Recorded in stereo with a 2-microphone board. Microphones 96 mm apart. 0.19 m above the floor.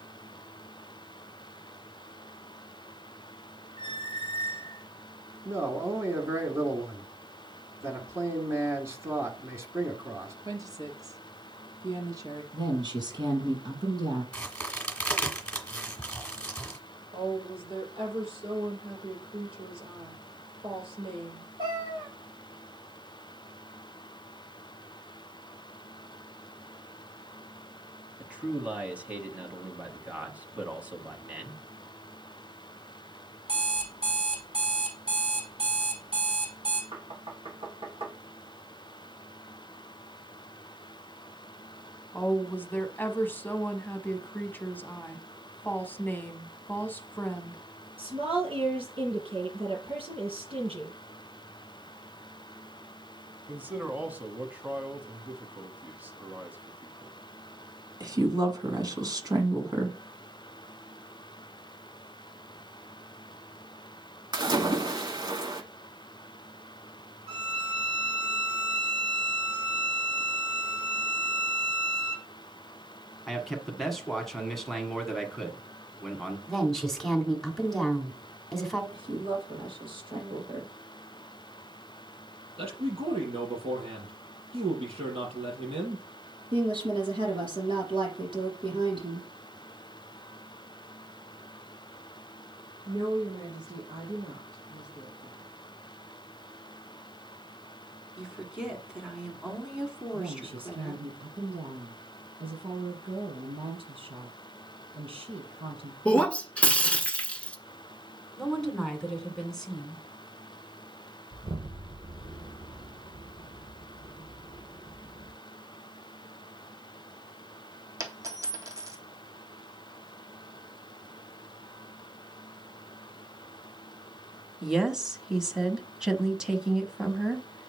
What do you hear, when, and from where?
3.8 s a squeak: 60° left (ahead or behind), 0.7 m
5.5 s a man speaking: 30° right (ahead or behind), 1.3 m
10.4 s a woman speaking: 40° right (ahead or behind), 2 m
12.5 s a woman speaking: 45° right (ahead or behind), 4 m
14.3 s a crack: 15° left (ahead or behind), 1.6 m
17.1 s a woman speaking: 70° right (ahead or behind), 6 m
21.6 s a cat meowing: 55° right (ahead or behind), 3 m
28.2 s a man speaking: 15° right (ahead or behind), 1.3 m
33.5 s an alarm clock: 80° right, 3.5 m
36.9 s knocking: 65° right (ahead or behind), 7 m
42.1 s a woman speaking: 20° left (ahead or behind), 1.0 m
48.0 s a woman speaking: 75° right (ahead or behind), 4.5 m
53.5 s a man speaking: 15° right (ahead or behind), 1.0 m
58.0 s a woman speaking: 45° right (ahead or behind), 1.5 m
64.3 s a splash: 50° right (ahead or behind), 1.3 m
67.3 s a violin: 75° right (ahead or behind), 4 m
73.3 s a man speaking: 5° left (ahead or behind), 1.2 m
76.5 s a woman speaking: 5° left (ahead or behind), 1.4 m
78.9 s a woman speaking: 65° right (ahead or behind), 6 m
82.6 s a man speaking: 75° right (ahead or behind), 6 m
86.5 s a woman speaking: 55° right (ahead or behind), 5.5 m
92.9 s a woman speaking: 55° right (ahead or behind), 4.5 m
98.2 s a woman speaking: 5° right (ahead or behind), 2.0 m
100.1 s a woman speaking: 75° right (ahead or behind), 3.5 m
106.0 s breaking glass: 15° left (ahead or behind), 1.2 m
108.4 s a woman speaking: 5° left (ahead or behind), 2 m
111.3 s an explosion: 80° right, 2 m
118.0 s a dropped coin: 35° right (ahead or behind), 1.8 m
124.6 s a woman speaking: 5° right (ahead or behind), 1.0 m